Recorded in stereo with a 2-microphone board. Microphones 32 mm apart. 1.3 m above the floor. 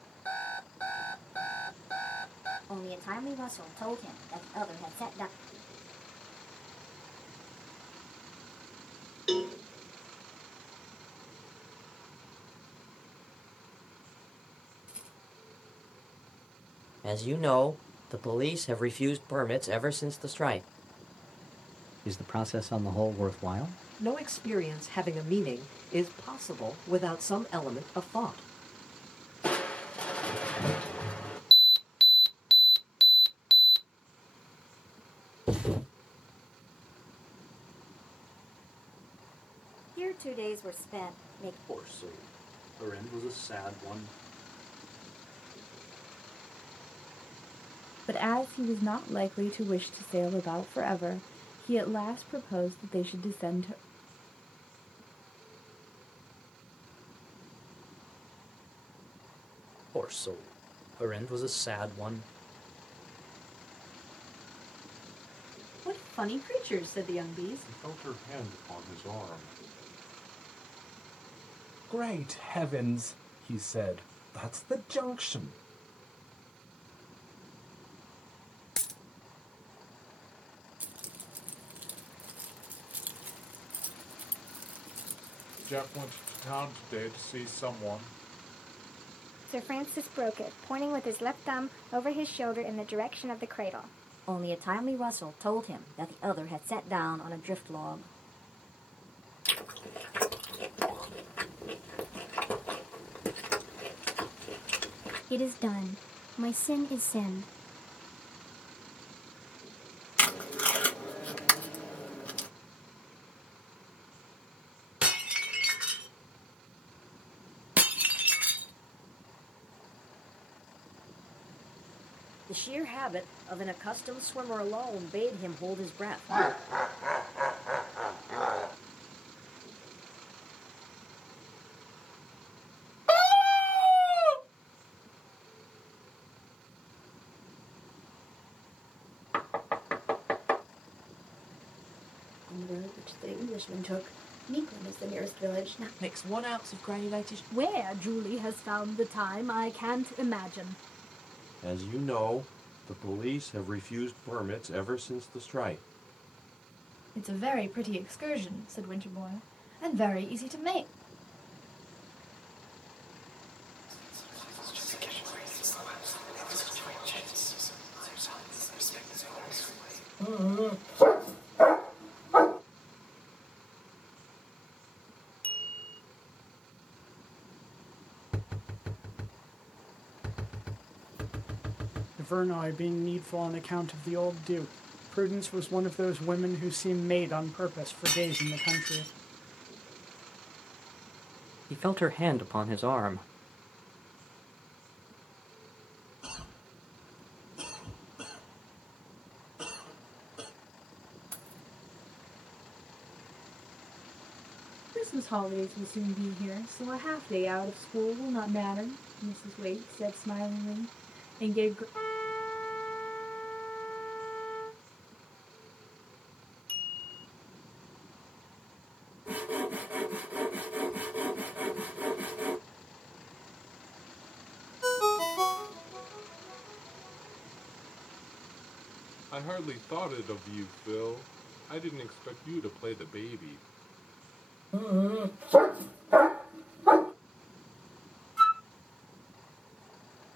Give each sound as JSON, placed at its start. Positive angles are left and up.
{"t": 0.2, "sound": "an alarm clock", "side_deg": 65, "distance_m": 1.2}
{"t": 2.7, "sound": "a woman speaking", "side_deg": 50, "distance_m": 2.0}
{"t": 9.3, "sound": "a cowbell", "side_deg": -5, "distance_m": 0.7}
{"t": 14.9, "sound": "a rattle", "side_deg": -40, "distance_m": 2.0}
{"t": 17.0, "sound": "a man speaking", "side_deg": 5, "distance_m": 0.8}
{"t": 22.1, "sound": "a man speaking", "side_deg": -20, "distance_m": 0.6}
{"t": 24.0, "sound": "a man speaking", "side_deg": 25, "distance_m": 1.3}
{"t": 29.4, "sound": "crushing", "side_deg": 40, "distance_m": 0.6}
{"t": 31.5, "sound": "an alarm", "side_deg": 10, "distance_m": 0.6}
{"t": 35.5, "sound": "a thud", "side_deg": -25, "distance_m": 2.0}
{"t": 40.0, "sound": "a woman speaking", "side_deg": 75, "distance_m": 1.4}
{"t": 41.7, "sound": "a man speaking", "side_deg": 40, "distance_m": 1.7}
{"t": 48.1, "sound": "a woman speaking", "side_deg": 65, "distance_m": 0.8}
{"t": 59.9, "sound": "a man speaking", "side_deg": -5, "distance_m": 0.7}
{"t": 65.8, "sound": "a woman speaking", "side_deg": 50, "distance_m": 2.0}
{"t": 67.7, "sound": "a man speaking", "side_deg": 20, "distance_m": 1.7}
{"t": 71.9, "sound": "a man speaking", "side_deg": -25, "distance_m": 0.8}
{"t": 78.8, "sound": "a dropped coin", "side_deg": 20, "distance_m": 0.6}
{"t": 80.8, "sound": "keys jangling", "side_deg": -55, "distance_m": 0.6}
{"t": 85.7, "sound": "a man speaking", "side_deg": 85, "distance_m": 1.4}
{"t": 89.5, "sound": "a woman speaking", "side_deg": -50, "distance_m": 0.6}
{"t": 94.3, "sound": "a woman speaking", "side_deg": -75, "distance_m": 0.7}
{"t": 99.5, "sound": "chewing", "side_deg": 80, "distance_m": 1.4}
{"t": 105.3, "sound": "a woman speaking", "side_deg": 65, "distance_m": 0.7}
{"t": 110.2, "sound": "tape being pulled", "side_deg": 55, "distance_m": 0.9}
{"t": 115.0, "sound": "dishes clattering", "side_deg": -35, "distance_m": 1.9}
{"t": 117.8, "sound": "dishes clattering", "side_deg": -55, "distance_m": 0.7}
{"t": 122.5, "sound": "a woman speaking", "side_deg": -50, "distance_m": 0.8}
{"t": 126.3, "sound": "laughter", "side_deg": 5, "distance_m": 0.6}
{"t": 133.1, "sound": "a scream", "side_deg": 45, "distance_m": 1.9}
{"t": 139.3, "sound": "knocking", "side_deg": 55, "distance_m": 1.7}
{"t": 142.5, "sound": "a woman speaking", "side_deg": -40, "distance_m": 1.8}
{"t": 146.0, "sound": "a woman speaking", "side_deg": 15, "distance_m": 1.0}
{"t": 147.5, "sound": "a woman speaking", "side_deg": -65, "distance_m": 0.5}
{"t": 151.6, "sound": "a man speaking", "side_deg": 5, "distance_m": 0.8}
{"t": 157.2, "sound": "a woman speaking", "side_deg": 10, "distance_m": 1.7}
{"t": 163.9, "sound": "whispering", "side_deg": 35, "distance_m": 1.9}
{"t": 170.2, "sound": "a dog barking", "side_deg": 45, "distance_m": 1.4}
{"t": 175.4, "sound": "a clink", "side_deg": 50, "distance_m": 0.7}
{"t": 178.3, "sound": "tapping", "side_deg": -35, "distance_m": 2.0}
{"t": 182.2, "sound": "a man speaking", "side_deg": 10, "distance_m": 0.6}
{"t": 188.1, "sound": "dishes clattering", "side_deg": 25, "distance_m": 1.3}
{"t": 191.7, "sound": "a man speaking", "side_deg": -75, "distance_m": 0.7}
{"t": 196.2, "sound": "a cough", "side_deg": -25, "distance_m": 1.5}
{"t": 201.3, "sound": "keys jangling", "side_deg": 60, "distance_m": 1.3}
{"t": 204.9, "sound": "a woman speaking", "side_deg": -40, "distance_m": 1.1}
{"t": 211.9, "sound": "a trumpet", "side_deg": 45, "distance_m": 1.4}
{"t": 216.7, "sound": "a clink", "side_deg": 60, "distance_m": 1.6}
{"t": 219.3, "sound": "sawing", "side_deg": -65, "distance_m": 1.3}
{"t": 224.8, "sound": "a ringtone", "side_deg": 5, "distance_m": 0.7}
{"t": 229.3, "sound": "a man speaking", "side_deg": 35, "distance_m": 0.8}
{"t": 234.7, "sound": "a dog barking", "side_deg": -50, "distance_m": 0.9}
{"t": 238.4, "sound": "a flute", "side_deg": 10, "distance_m": 0.9}